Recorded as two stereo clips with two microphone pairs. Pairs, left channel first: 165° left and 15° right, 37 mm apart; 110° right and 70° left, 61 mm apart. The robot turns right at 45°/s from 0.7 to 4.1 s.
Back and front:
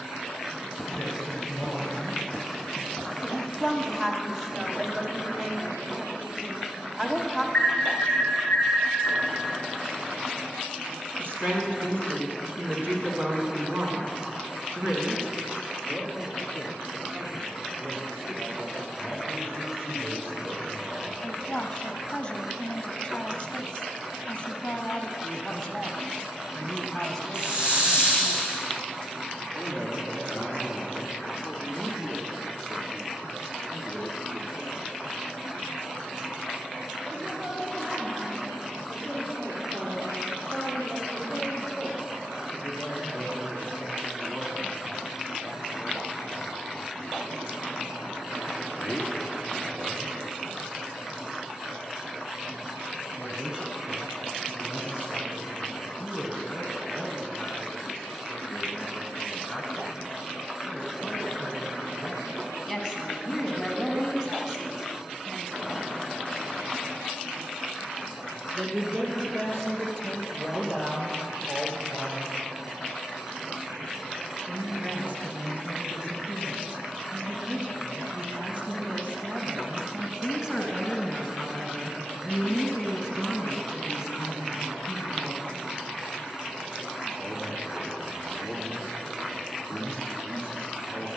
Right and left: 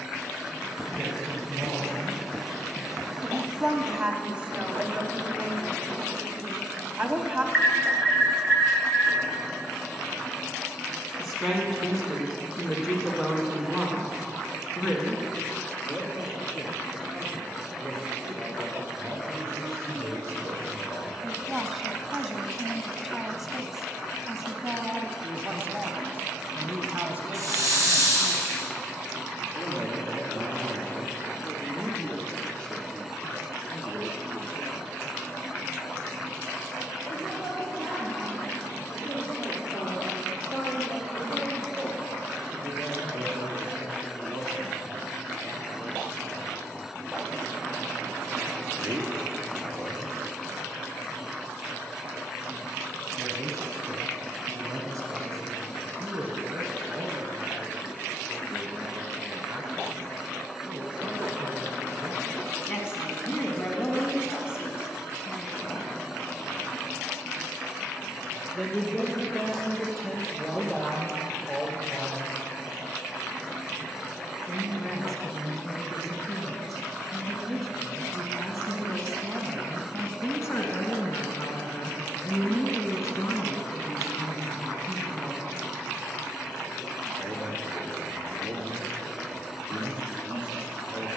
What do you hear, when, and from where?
0.9 s a woman speaking: 145° left, 3 m; by 3.1 s 110° right, 3 m
3.2 s a woman speaking: 10° left, 0.9 m; by 7.4 s 50° left, 0.9 m
7.5 s an alarm: 170° left, 1.3 m
11.2 s a woman speaking: 15° right, 2 m
15.9 s a man speaking: 15° left, 3 m
19.0 s a man speaking: 25° left, 3.5 m
21.2 s a woman speaking: 155° left, 1.2 m
25.2 s a man speaking: 75° left, 1.1 m
27.3 s a hiss: 35° left, 3.5 m
29.6 s a man speaking: 5° left, 2.5 m
31.4 s a man speaking: 65° right, 1.6 m
37.0 s a woman speaking: 20° right, 4 m
38.9 s a man speaking: 50° right, 4.5 m
42.6 s a man speaking: 10° left, 1.8 m
48.8 s a man speaking: 10° left, 2.5 m
53.2 s a man speaking: 45° left, 2 m
55.8 s a man speaking: 80° left, 1.1 m
62.7 s a woman speaking: 100° right, 2.0 m
68.5 s a man speaking: 30° right, 3.5 m
74.5 s a woman speaking: 25° right, 1.7 m
80.2 s a woman speaking: 95° right, 1.8 m
87.2 s a man speaking: straight ahead, 2 m